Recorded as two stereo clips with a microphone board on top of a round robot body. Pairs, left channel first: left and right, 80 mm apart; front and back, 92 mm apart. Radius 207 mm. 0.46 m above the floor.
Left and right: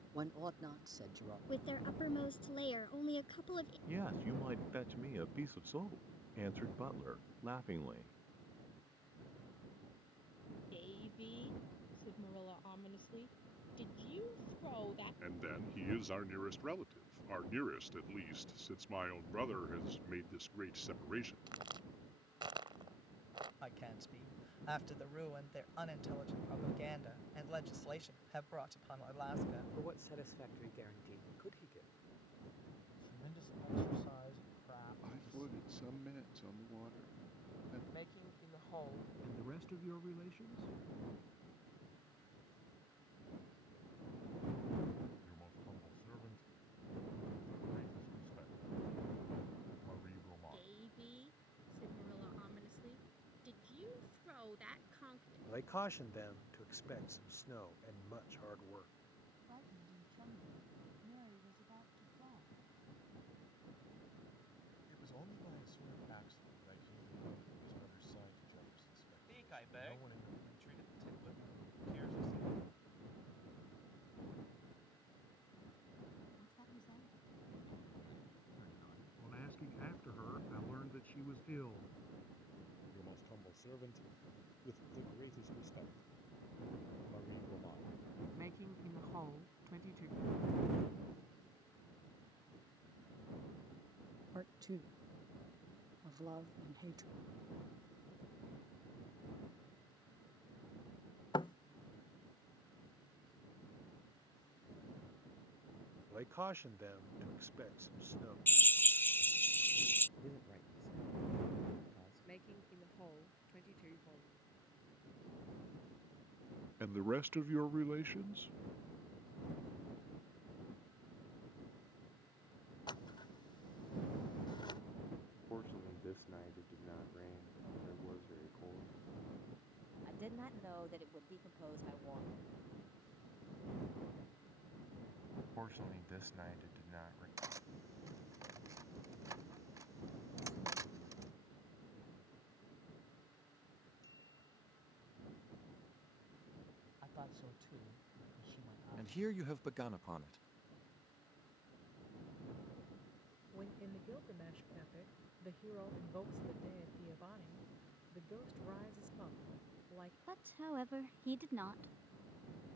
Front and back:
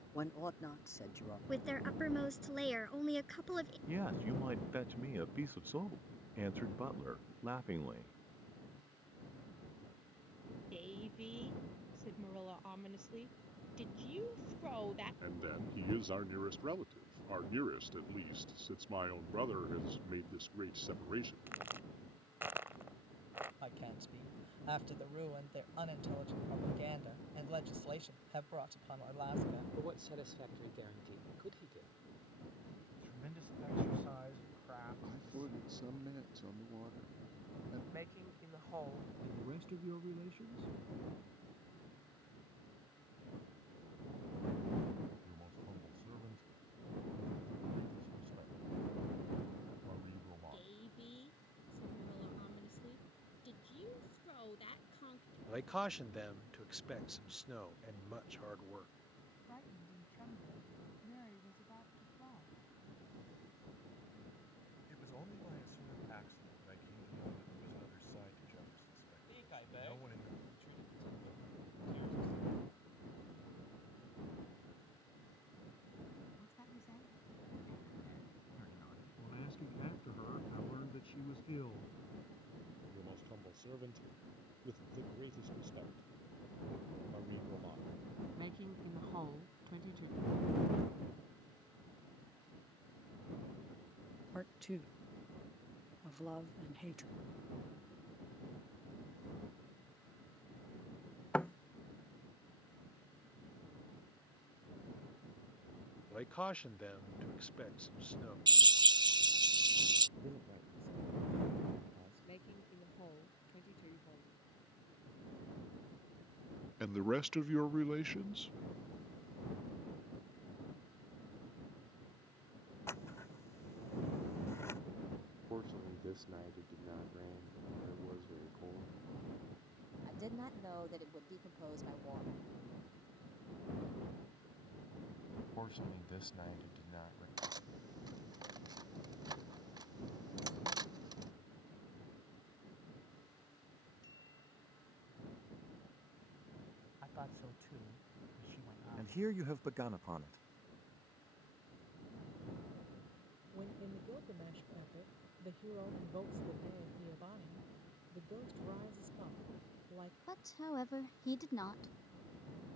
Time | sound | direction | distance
0.1 | a man speaking | 55° right | ?
1.5 | a woman speaking | 90° left | ?
3.9 | a man speaking | 130° right | ?
10.7 | a woman speaking | 100° left | ?
15.2 | a man speaking | 175° right | ?
21.5 | a crack | 115° right | ?
23.6 | a woman speaking | straight behind | ?
29.8 | a man speaking | 150° left | ?
32.9 | a man speaking | 105° left | ?
35.0 | a man speaking | 165° right | ?
37.9 | a woman speaking | 120° left | ?
39.2 | a man speaking | straight behind | ?
45.2 | a man speaking | 165° left | ?
50.5 | a woman speaking | 10° right | ?
55.5 | a man speaking | 100° left | ?
59.5 | a woman speaking | 70° right | ?
64.9 | a man speaking | 65° left | ?
69.3 | a man speaking | straight ahead | ?
76.4 | a man speaking | 60° left | ?
79.2 | a man speaking | 20° left | ?
82.9 | a man speaking | 140° left | ?
88.4 | a woman speaking | 145° right | ?
94.3 | a man speaking | 95° right | ?
101.3 | knocking | 75° left | ?
106.1 | a man speaking | 65° right | ?
108.5 | a drill | 150° left | ?
110.2 | a man speaking | straight behind | ?
112.2 | a woman speaking | 10° left | ?
116.8 | a man speaking | 100° right | ?
122.9 | scissors | 65° left | ?
125.5 | a man speaking | 150° left | ?
130.1 | a woman speaking | 150° right | ?
135.6 | a man speaking | 25° right | ?
137.4 | cutlery clinking | 140° right | ?
144.0 | a clink | 45° left | ?
147.0 | a man speaking | 115° right | ?
149.0 | a man speaking | straight behind | ?
153.5 | a woman speaking | 170° right | ?
160.3 | a woman speaking | 30° right | ?